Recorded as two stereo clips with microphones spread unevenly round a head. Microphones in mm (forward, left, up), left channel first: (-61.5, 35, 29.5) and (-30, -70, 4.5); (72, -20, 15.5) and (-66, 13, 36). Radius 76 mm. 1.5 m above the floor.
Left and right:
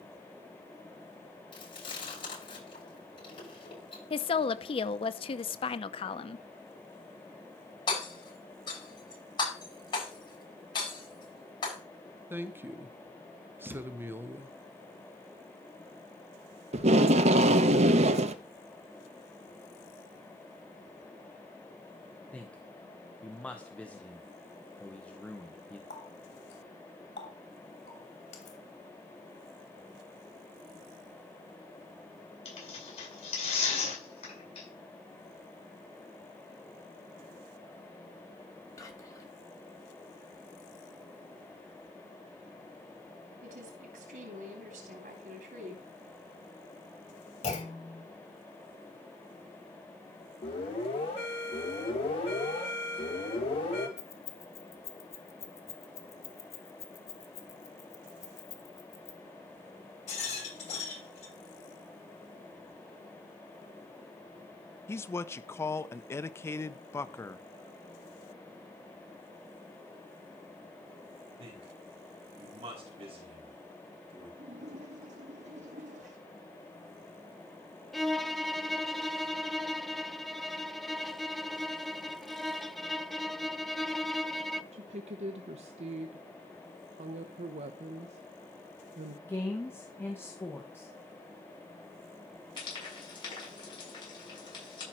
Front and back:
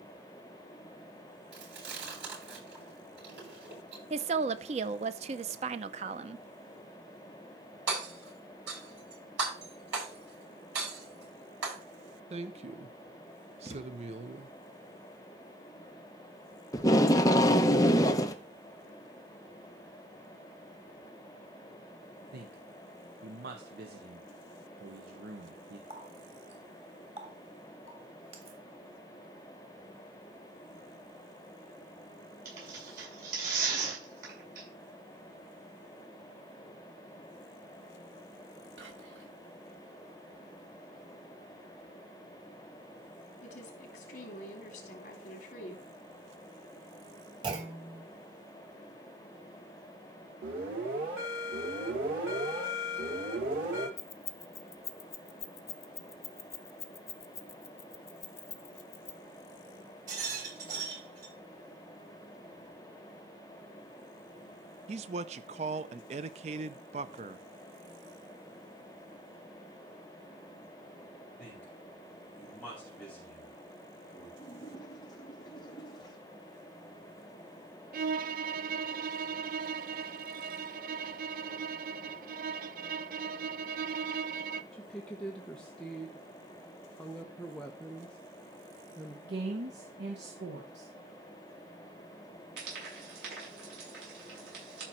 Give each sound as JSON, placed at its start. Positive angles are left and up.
{"t": 1.5, "sound": "chewing", "azimuth_deg": 150, "distance_m": 10.0}
{"t": 4.1, "sound": "a woman speaking", "azimuth_deg": 125, "distance_m": 0.7}
{"t": 7.9, "sound": "hammering", "azimuth_deg": 150, "distance_m": 9.5}
{"t": 12.3, "sound": "a woman speaking", "azimuth_deg": -145, "distance_m": 0.9}
{"t": 13.7, "sound": "a thud", "azimuth_deg": -160, "distance_m": 1.7}
{"t": 16.7, "sound": "tape being pulled", "azimuth_deg": -85, "distance_m": 0.7}
{"t": 22.3, "sound": "a man speaking", "azimuth_deg": -175, "distance_m": 1.1}
{"t": 25.9, "sound": "a running tap", "azimuth_deg": 120, "distance_m": 3.0}
{"t": 32.5, "sound": "tearing paper", "azimuth_deg": 135, "distance_m": 7.0}
{"t": 38.8, "sound": "whispering", "azimuth_deg": 165, "distance_m": 3.0}
{"t": 43.4, "sound": "a woman speaking", "azimuth_deg": -50, "distance_m": 3.0}
{"t": 47.4, "sound": "a clunk", "azimuth_deg": 115, "distance_m": 2.5}
{"t": 50.4, "sound": "an alarm", "azimuth_deg": 140, "distance_m": 7.0}
{"t": 54.0, "sound": "keys jangling", "azimuth_deg": 60, "distance_m": 0.6}
{"t": 60.1, "sound": "a rattle", "azimuth_deg": 135, "distance_m": 9.5}
{"t": 64.9, "sound": "a man speaking", "azimuth_deg": 150, "distance_m": 0.5}
{"t": 71.4, "sound": "a man speaking", "azimuth_deg": -100, "distance_m": 5.0}
{"t": 74.4, "sound": "a splash", "azimuth_deg": -80, "distance_m": 3.0}
{"t": 77.9, "sound": "a violin", "azimuth_deg": -170, "distance_m": 0.5}
{"t": 84.7, "sound": "a woman speaking", "azimuth_deg": -100, "distance_m": 0.9}
{"t": 89.2, "sound": "a woman speaking", "azimuth_deg": 175, "distance_m": 1.7}
{"t": 92.6, "sound": "frying", "azimuth_deg": 150, "distance_m": 7.0}